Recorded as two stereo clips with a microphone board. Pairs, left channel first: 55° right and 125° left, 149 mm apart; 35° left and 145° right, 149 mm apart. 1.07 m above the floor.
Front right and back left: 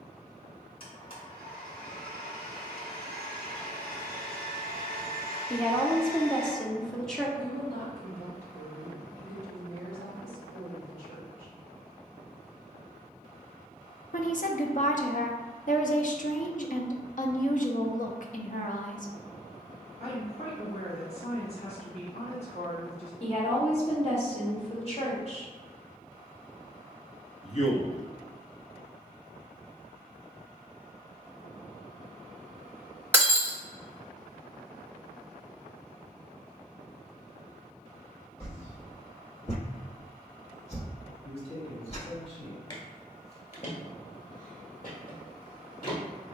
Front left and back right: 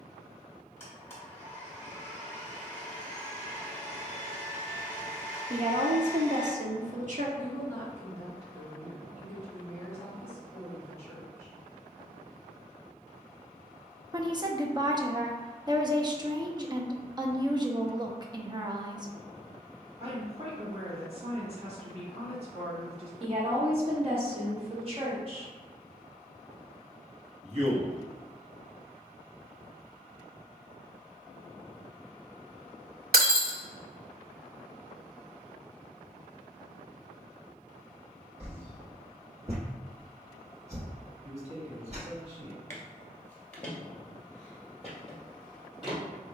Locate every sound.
0.8 s a blender: 40° right, 1.8 m
5.5 s a woman speaking: 140° right, 0.5 m
7.4 s a woman speaking: 35° right, 1.7 m
14.1 s a woman speaking: 85° right, 0.6 m
20.0 s a woman speaking: 90° right, 1.8 m
23.2 s a woman speaking: 100° right, 1.4 m
27.4 s a man speaking: 100° right, 1.0 m
33.1 s breaking glass: 160° right, 0.9 m
38.4 s a whoosh: 105° right, 1.0 m
41.2 s a man speaking: 105° right, 1.6 m
42.7 s footsteps: 20° right, 1.2 m; by 46.0 s 60° right, 3 m